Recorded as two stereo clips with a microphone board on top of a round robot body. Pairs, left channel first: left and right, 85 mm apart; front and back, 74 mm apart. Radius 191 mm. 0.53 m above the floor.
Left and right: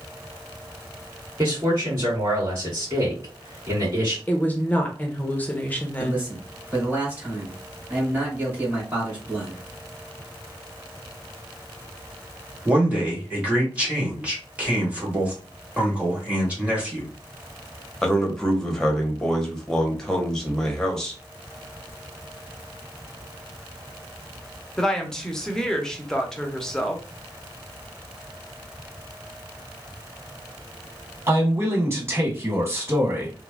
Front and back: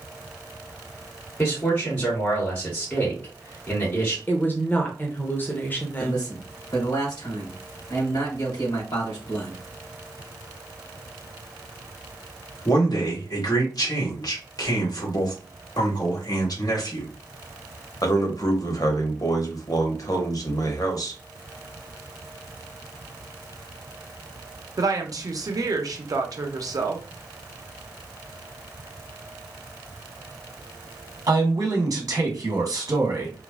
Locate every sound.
1.4 s a man speaking: 45° right, 1.8 m
4.3 s a woman speaking: 35° left, 0.9 m
6.0 s a man speaking: 20° right, 2 m
12.7 s a man speaking: 20° right, 1.9 m
18.0 s a man speaking: 5° left, 1.2 m
24.8 s a woman speaking: 170° left, 0.9 m
31.3 s a man speaking: 145° right, 1.5 m